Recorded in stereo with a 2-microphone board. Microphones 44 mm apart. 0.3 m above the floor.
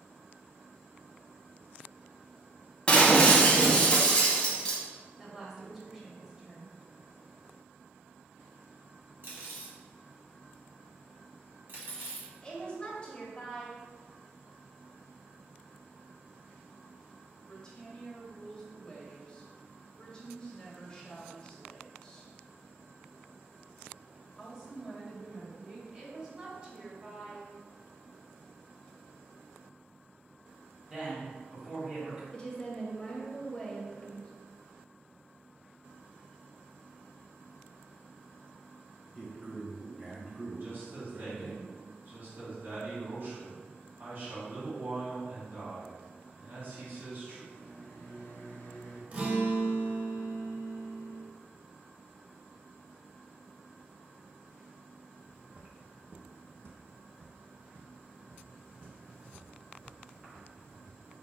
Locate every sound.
2.9 s breaking glass: 25° left (ahead or behind), 1.1 m
5.2 s a woman speaking: 15° right (ahead or behind), 1.3 m
9.2 s cutlery clinking: 55° right (ahead or behind), 1.4 m
12.4 s a woman speaking: 25° left (ahead or behind), 1.1 m
17.5 s a woman speaking: 20° left (ahead or behind), 1.2 m
24.4 s a woman speaking: 15° right (ahead or behind), 1.5 m
25.9 s a woman speaking: 25° right (ahead or behind), 1.7 m
30.9 s a woman speaking: 20° right (ahead or behind), 2.0 m
32.3 s a woman speaking: 20° left (ahead or behind), 1.0 m
39.1 s a man speaking: centre (ahead or behind), 1.3 m
40.6 s a man speaking: 60° right (ahead or behind), 1.8 m
47.5 s a microwave: 55° left (ahead or behind), 1.6 m
49.1 s a guitar: 30° right (ahead or behind), 0.8 m
55.2 s footsteps: 25° right (ahead or behind), 1.4 m; by 61.1 s 20° right (ahead or behind), 3.5 m